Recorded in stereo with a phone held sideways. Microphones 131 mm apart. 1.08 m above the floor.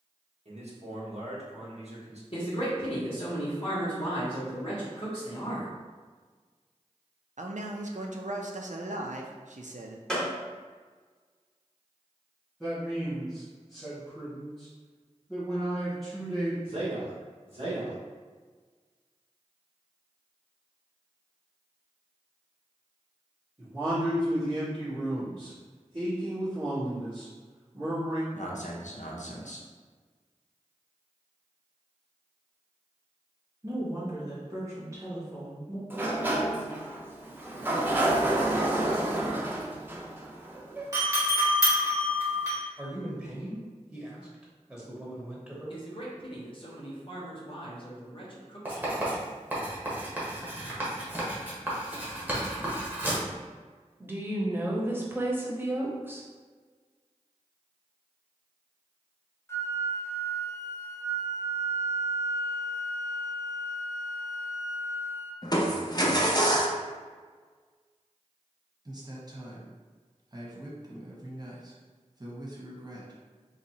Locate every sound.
0.5 s a man speaking: 55° right (ahead or behind), 1.3 m
2.3 s a man speaking: 45° left (ahead or behind), 1.2 m
7.4 s a man speaking: 75° right (ahead or behind), 0.5 m
10.1 s a gunshot: 5° left (ahead or behind), 0.9 m
12.6 s a man speaking: centre (ahead or behind), 1.1 m
16.6 s a man speaking: 50° right (ahead or behind), 1.6 m
23.6 s a man speaking: 35° right (ahead or behind), 1.9 m
28.3 s a man speaking: 75° left (ahead or behind), 0.7 m
33.6 s a woman speaking: 25° right (ahead or behind), 1.2 m
35.9 s a sliding door: 15° right (ahead or behind), 0.6 m
40.9 s a doorbell: 25° right (ahead or behind), 1.5 m
42.8 s a man speaking: 5° right (ahead or behind), 0.8 m
45.7 s a man speaking: 45° left (ahead or behind), 1.1 m
48.6 s writing: 15° right (ahead or behind), 1.2 m
54.0 s a woman speaking: 15° right (ahead or behind), 0.8 m
59.5 s a flute: 20° left (ahead or behind), 0.5 m
65.4 s crushing: 30° left (ahead or behind), 0.6 m
68.8 s a man speaking: 35° right (ahead or behind), 0.9 m